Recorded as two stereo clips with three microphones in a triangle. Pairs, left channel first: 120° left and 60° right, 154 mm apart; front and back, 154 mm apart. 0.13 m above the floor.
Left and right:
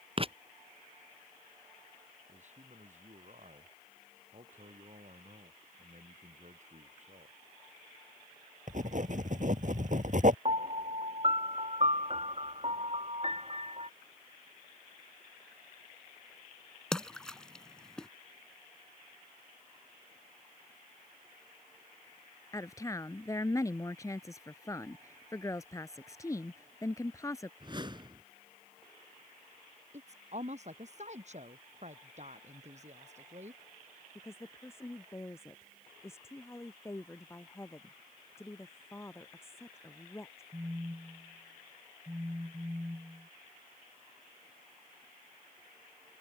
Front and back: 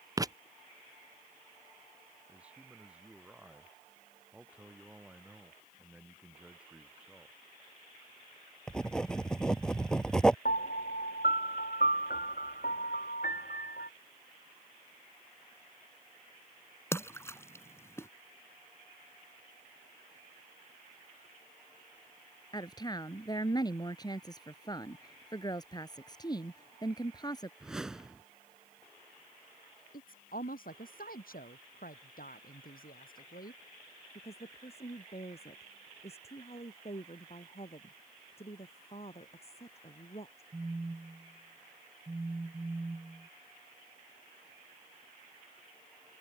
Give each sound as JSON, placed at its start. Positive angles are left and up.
{"t": 0.2, "sound": "writing", "azimuth_deg": -115}
{"t": 2.3, "sound": "a man speaking", "azimuth_deg": -100}
{"t": 8.7, "sound": "writing", "azimuth_deg": -85}
{"t": 10.4, "sound": "a piano", "azimuth_deg": -10}
{"t": 16.9, "sound": "a splash", "azimuth_deg": 40}
{"t": 22.5, "sound": "a woman speaking", "azimuth_deg": 55}
{"t": 27.6, "sound": "a whoosh", "azimuth_deg": -95}
{"t": 29.9, "sound": "a woman speaking", "azimuth_deg": -20}
{"t": 34.1, "sound": "a woman speaking", "azimuth_deg": 45}
{"t": 40.5, "sound": "a phone buzzing", "azimuth_deg": -125}